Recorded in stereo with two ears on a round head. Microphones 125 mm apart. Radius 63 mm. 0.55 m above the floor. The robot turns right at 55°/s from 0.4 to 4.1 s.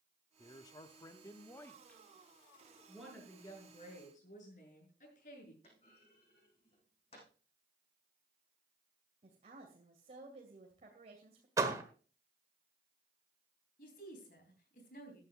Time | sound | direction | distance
0.4 | a man speaking | 25° left (ahead or behind) | 0.8 m
2.9 | a woman speaking | 10° right | 6.5 m
5.6 | a clunk | 45° left (ahead or behind) | 7 m
9.2 | a woman speaking | 50° right (ahead or behind) | 2.5 m
11.6 | a door slam | 25° right (ahead or behind) | 1.6 m
13.8 | a woman speaking | 70° left (ahead or behind) | 4 m